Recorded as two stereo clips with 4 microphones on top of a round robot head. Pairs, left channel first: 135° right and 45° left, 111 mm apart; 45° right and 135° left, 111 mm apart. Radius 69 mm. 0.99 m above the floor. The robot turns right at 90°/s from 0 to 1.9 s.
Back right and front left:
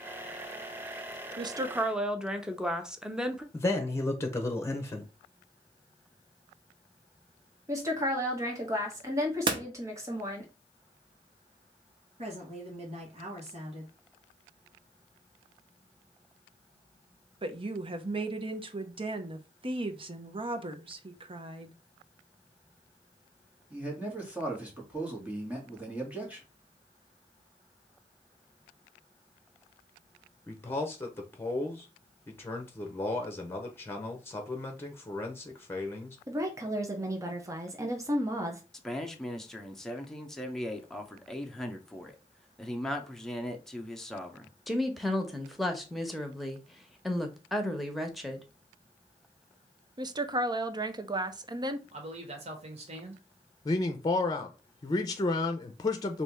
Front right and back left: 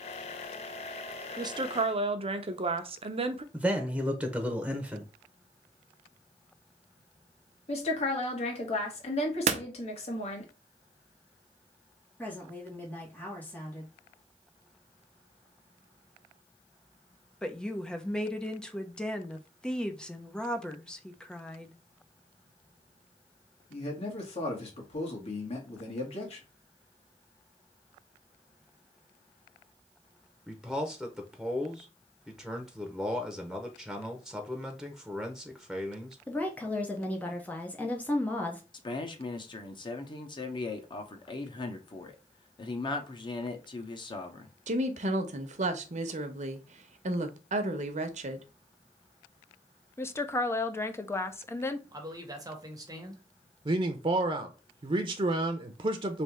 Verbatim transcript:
Mister Carlyle drank a glass, and then... Then he looked at the little infant. Mister Carlyle drank a glass, and then proceeded to mix some wine. Presently the midnight hour sounded. But you have made it into a den of thieves and robbers, he cried. He had never thought of his proposal being met with any objection. Repulsed at the polls, he turned to the law as another channel supplementing forensic failings. The bright colors of many butterflies and of some moths. The Spanish minister in seventeen seventy-eight offered eight hundred for it, that he might present it to his sovereign. Jimmy Pendleton flushed miserably and looked utterly wretched. Mister Carlyle drank a glass, and then... I believe that's how things stand. Leaning far out, he reached around and pushed up the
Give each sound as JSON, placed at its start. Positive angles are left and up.
{"t": 1.4, "sound": "a woman speaking", "azimuth_deg": 80, "distance_m": 0.7}
{"t": 3.5, "sound": "a man speaking", "azimuth_deg": -160, "distance_m": 0.8}
{"t": 7.7, "sound": "a woman speaking", "azimuth_deg": -15, "distance_m": 1.7}
{"t": 9.5, "sound": "a door slam", "azimuth_deg": 100, "distance_m": 0.6}
{"t": 12.2, "sound": "a woman speaking", "azimuth_deg": 25, "distance_m": 1.4}
{"t": 17.4, "sound": "a woman speaking", "azimuth_deg": 35, "distance_m": 0.8}
{"t": 23.7, "sound": "a man speaking", "azimuth_deg": -30, "distance_m": 1.8}
{"t": 30.5, "sound": "a man speaking", "azimuth_deg": -145, "distance_m": 0.8}
{"t": 36.3, "sound": "a woman speaking", "azimuth_deg": 15, "distance_m": 0.8}
{"t": 38.7, "sound": "a man speaking", "azimuth_deg": -50, "distance_m": 0.9}
{"t": 44.7, "sound": "a woman speaking", "azimuth_deg": 135, "distance_m": 0.8}
{"t": 50.0, "sound": "a woman speaking", "azimuth_deg": 10, "distance_m": 0.6}
{"t": 51.9, "sound": "a man speaking", "azimuth_deg": 75, "distance_m": 1.3}
{"t": 53.6, "sound": "a man speaking", "azimuth_deg": 175, "distance_m": 0.5}